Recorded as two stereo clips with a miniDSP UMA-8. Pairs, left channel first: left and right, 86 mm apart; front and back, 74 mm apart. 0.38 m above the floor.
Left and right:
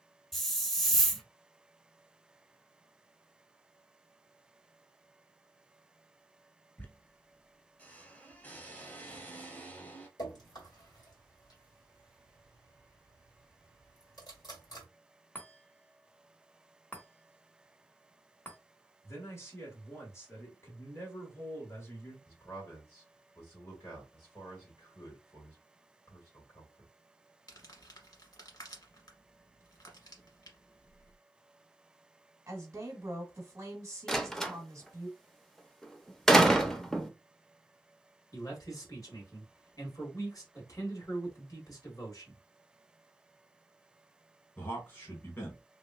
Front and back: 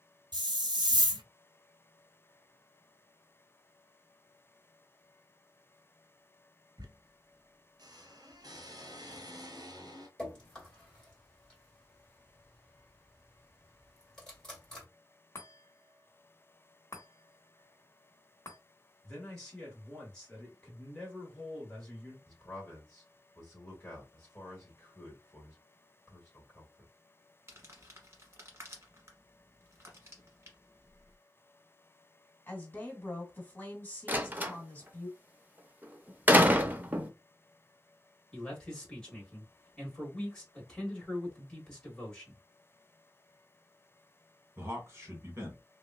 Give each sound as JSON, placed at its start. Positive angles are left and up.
{"t": 0.3, "sound": "a hiss", "azimuth_deg": 175, "distance_m": 0.7}
{"t": 6.8, "sound": "a squeak", "azimuth_deg": 155, "distance_m": 0.9}
{"t": 10.2, "sound": "dripping", "azimuth_deg": 80, "distance_m": 2.0}
{"t": 15.3, "sound": "a chime", "azimuth_deg": 25, "distance_m": 1.1}
{"t": 19.0, "sound": "a man speaking", "azimuth_deg": 70, "distance_m": 1.6}
{"t": 22.3, "sound": "a man speaking", "azimuth_deg": 60, "distance_m": 1.7}
{"t": 27.5, "sound": "crumpling", "azimuth_deg": 130, "distance_m": 1.2}
{"t": 32.5, "sound": "a woman speaking", "azimuth_deg": -45, "distance_m": 1.2}
{"t": 34.1, "sound": "a door slam", "azimuth_deg": 165, "distance_m": 0.5}
{"t": 38.3, "sound": "a man speaking", "azimuth_deg": 75, "distance_m": 1.6}
{"t": 44.6, "sound": "a man speaking", "azimuth_deg": 145, "distance_m": 1.5}